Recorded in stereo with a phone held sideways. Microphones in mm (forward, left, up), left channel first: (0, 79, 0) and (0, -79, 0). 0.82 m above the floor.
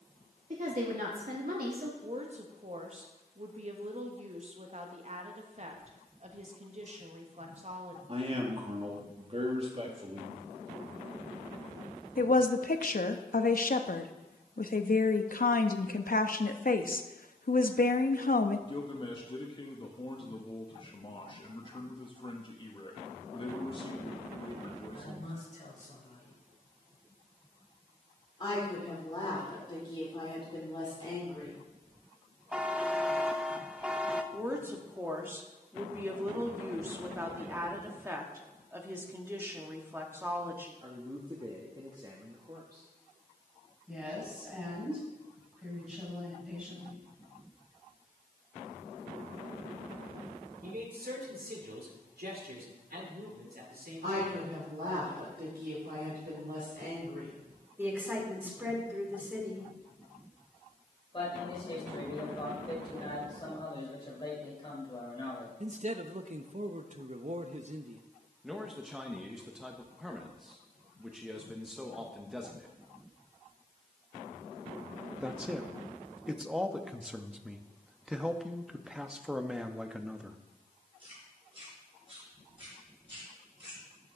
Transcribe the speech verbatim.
because they would not spend money. So words, of course, would be of little use without the added effect of his condition reflexology. I am, Colonel, very respectfully. It was the picture of a shepherd with a very kind and compassionate face who was bearing home. Gilgamesh dedicated the horns of the bull to Shamash and returned with his friend to Erech, where they were received with rejoicing. I must tell somebody. I could have laughed at Dickie if I had been less angry. Words, of course, would be of little use without the added effect of his condition reflexology. I removed the bed and examined the corpse. Yes, and? queried Chauvelin impatiently. He made certain sigils, gestures, and movements at the same time. I could have laughed at Dickie if I had been less angry. The excitement spread through the city. But in this history, we have thought fit to add some others which have lately come to our knowledge. Instead of looking forward to reward his Indian. Nor is the Chinese the type of permanence which he has been so often designated. That's it. It's all that concerns me, to help you to pass for a man like another.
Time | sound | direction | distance
0.5 | a woman speaking | 45° right (ahead or behind) | 1.2 m
2.0 | a woman speaking | 45° right (ahead or behind) | 1.1 m
8.1 | a man speaking | 40° right (ahead or behind) | 1.7 m
12.2 | a woman speaking | 65° left (ahead or behind) | 0.7 m
18.7 | a man speaking | 30° left (ahead or behind) | 0.9 m
24.9 | a man speaking | 50° left (ahead or behind) | 3.5 m
28.4 | a woman speaking | 30° left (ahead or behind) | 3 m
32.5 | a buzzer | 10° right (ahead or behind) | 0.6 m
34.3 | a woman speaking | 15° right (ahead or behind) | 1.3 m
40.8 | a man speaking | 25° right (ahead or behind) | 1.1 m
43.9 | a woman speaking | 5° right (ahead or behind) | 5.5 m
50.6 | a man speaking | 75° right (ahead or behind) | 2 m
54.0 | a woman speaking | 75° right (ahead or behind) | 2.5 m
57.8 | a woman speaking | 10° right (ahead or behind) | 2.5 m
61.1 | a man speaking | 30° left (ahead or behind) | 3.5 m
65.6 | a man speaking | 50° right (ahead or behind) | 0.5 m
68.4 | a man speaking | 5° right (ahead or behind) | 0.8 m
75.2 | a man speaking | 5° right (ahead or behind) | 0.8 m
81.0 | chewing | 35° right (ahead or behind) | 4 m